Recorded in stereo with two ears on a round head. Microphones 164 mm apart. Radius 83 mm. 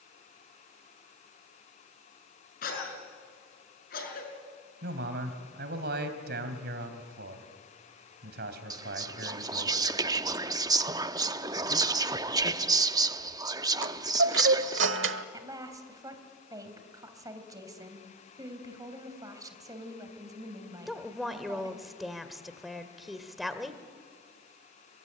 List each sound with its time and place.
2.6 s a cough: 50° left (ahead or behind), 6.5 m
4.8 s a man speaking: 65° right (ahead or behind), 3 m
8.7 s whispering: 20° right (ahead or behind), 0.6 m
13.8 s a chime: 70° right (ahead or behind), 1.2 m
15.3 s a woman speaking: 20° right (ahead or behind), 3 m
20.9 s a woman speaking: centre (ahead or behind), 1.7 m